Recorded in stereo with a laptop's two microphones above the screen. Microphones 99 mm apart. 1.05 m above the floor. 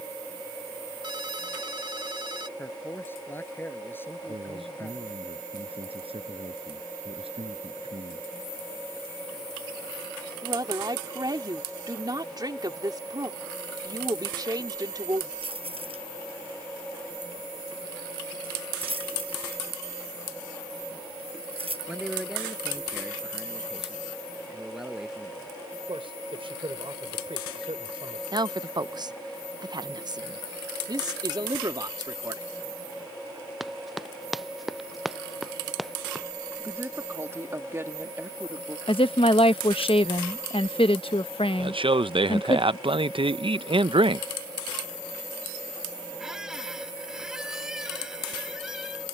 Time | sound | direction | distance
1.0 | a ringtone | 55° right (ahead or behind) | ?
2.6 | a man speaking | 25° left (ahead or behind) | ?
4.3 | a man speaking | 80° right | ?
10.4 | a woman speaking | 45° right (ahead or behind) | ?
15.4 | keys jangling | 80° right | ?
21.9 | a man speaking | 5° right (ahead or behind) | ?
25.9 | a man speaking | 70° right (ahead or behind) | ?
28.3 | a woman speaking | 50° right (ahead or behind) | ?
30.9 | a man speaking | 45° right (ahead or behind) | ?
33.6 | running footsteps | centre (ahead or behind) | ?
36.6 | a woman speaking | 30° right (ahead or behind) | ?
38.9 | a woman speaking | 75° left (ahead or behind) | ?
41.6 | a man speaking | 70° right (ahead or behind) | ?
46.2 | a squeak | 5° right (ahead or behind) | ?